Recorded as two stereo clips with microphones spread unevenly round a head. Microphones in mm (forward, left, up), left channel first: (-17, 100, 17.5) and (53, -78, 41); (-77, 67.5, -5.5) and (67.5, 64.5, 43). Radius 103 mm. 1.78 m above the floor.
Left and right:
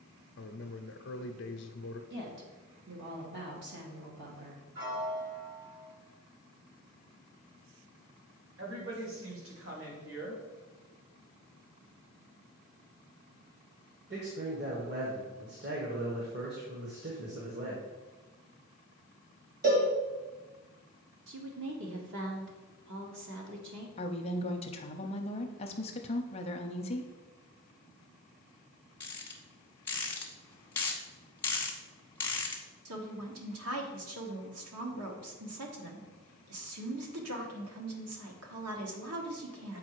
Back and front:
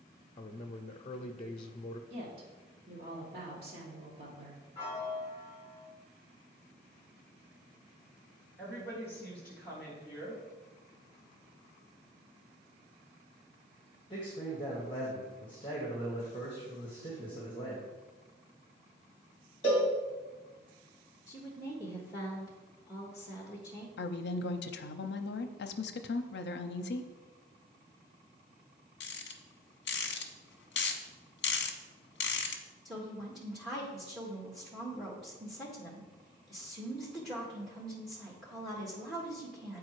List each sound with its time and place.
0.4 s a man speaking: 125° left, 0.6 m
2.1 s a woman speaking: 35° right, 1.8 m
4.8 s a piano: 100° right, 3.5 m
8.6 s a woman speaking: 100° right, 3 m
14.1 s a man speaking: 110° right, 1.4 m
19.6 s a cowbell: 110° right, 1.9 m
21.3 s a woman speaking: 100° right, 1.1 m
24.0 s a woman speaking: 175° left, 0.6 m
29.0 s a rattle: 165° right, 0.8 m
32.9 s a woman speaking: 90° right, 1.5 m